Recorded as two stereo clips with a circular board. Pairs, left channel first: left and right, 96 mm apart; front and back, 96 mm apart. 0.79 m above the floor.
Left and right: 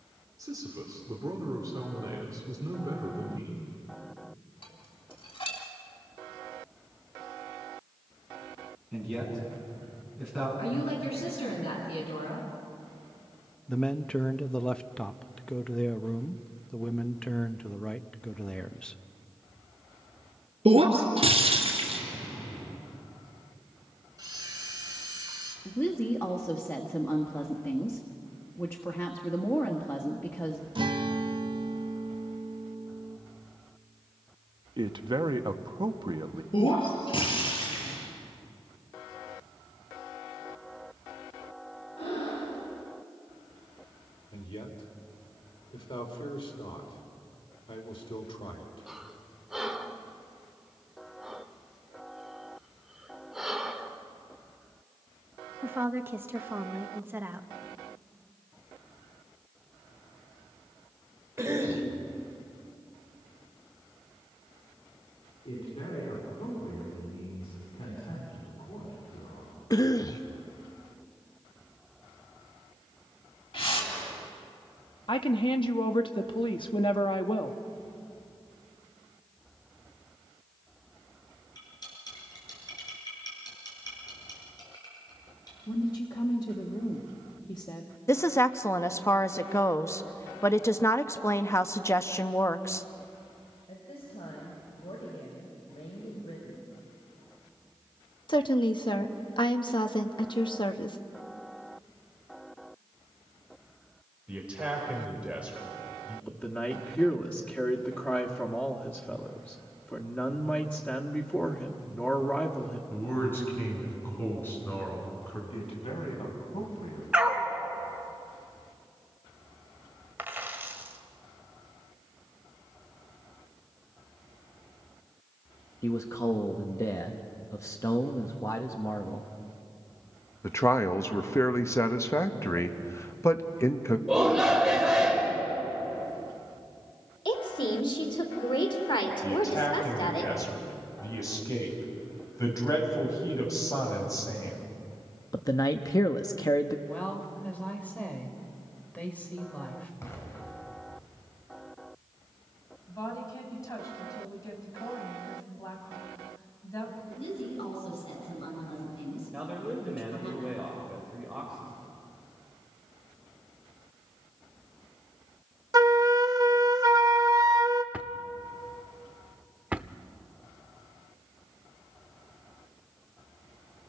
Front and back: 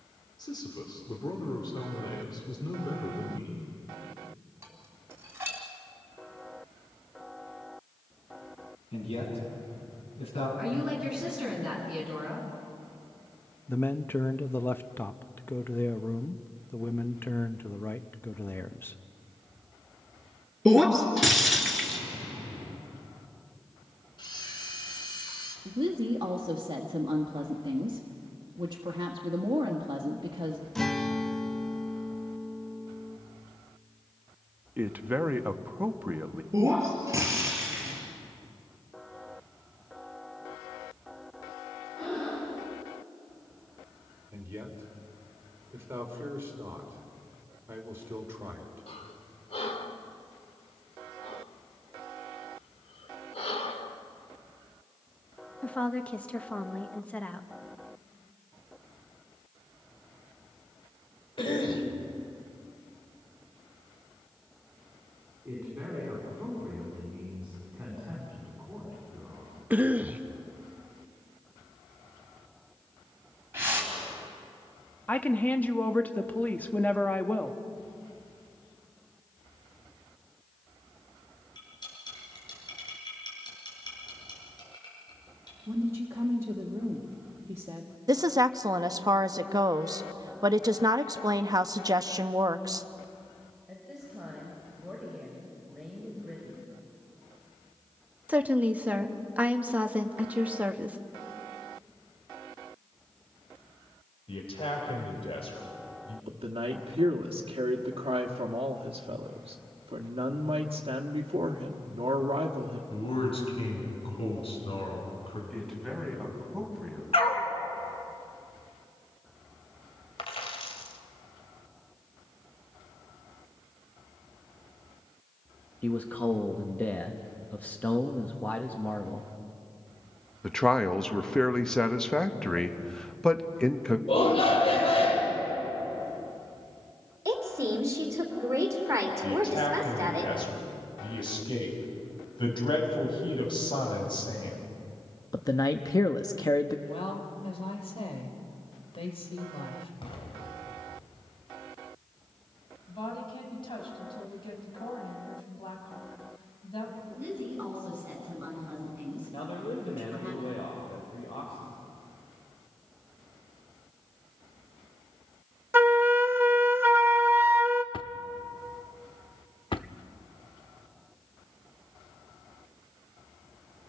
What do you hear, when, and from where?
0.4 s a man speaking: 40° right, 3 m
4.6 s dishes clattering: 115° left, 3.5 m
8.9 s a man speaking: 5° left, 9.5 m
10.6 s a woman speaking: 100° left, 7.5 m
13.7 s a man speaking: 20° left, 0.6 m
20.6 s breaking glass: 90° right, 2.5 m
24.2 s a camera shutter: 40° right, 3.5 m
25.6 s a woman speaking: 150° left, 1.4 m
30.8 s a guitar: 85° right, 1.0 m
34.8 s a man speaking: 110° right, 0.9 m
36.5 s breaking glass: 120° left, 6 m
42.0 s breathing: 80° left, 7.5 m
44.3 s a man speaking: 115° left, 3 m
48.9 s breathing: 5° right, 1.4 m
55.6 s a woman speaking: 55° right, 1.0 m
61.4 s a cough: 30° right, 4 m
65.5 s a man speaking: 105° left, 6.5 m
69.7 s a cough: 115° left, 0.5 m
73.5 s a whoosh: 110° left, 4 m
75.1 s a woman speaking: 70° left, 1.1 m
81.5 s cutlery clinking: 40° left, 6.5 m
85.7 s a woman speaking: 125° left, 1.6 m
88.1 s a woman speaking: 145° left, 0.7 m
93.7 s a woman speaking: 95° left, 4 m
98.3 s a woman speaking: 110° left, 1.1 m
104.3 s a man speaking: 10° right, 3.5 m
106.3 s a man speaking: 165° left, 1.3 m
112.9 s a man speaking: 20° left, 7.5 m
115.5 s a man speaking: 85° left, 5.5 m
117.1 s a dog barking: 10° right, 2.5 m
120.2 s a dropped coin: 20° right, 1.8 m
125.8 s a man speaking: 60° left, 1.3 m
130.4 s a man speaking: 75° left, 1.0 m
134.1 s a shout: 5° right, 3.5 m
137.2 s a woman speaking: 125° left, 2.5 m
139.2 s a man speaking: 35° left, 5 m
145.3 s a man speaking: 45° left, 0.7 m
146.9 s a woman speaking: 15° left, 3.5 m
150.0 s an explosion: 25° left, 3 m
152.9 s a woman speaking: 35° left, 4.5 m
157.1 s a woman speaking: 110° left, 8 m
159.3 s a man speaking: 10° right, 3.5 m
165.7 s a flute: 120° right, 0.7 m
167.9 s a drawer: 15° right, 0.6 m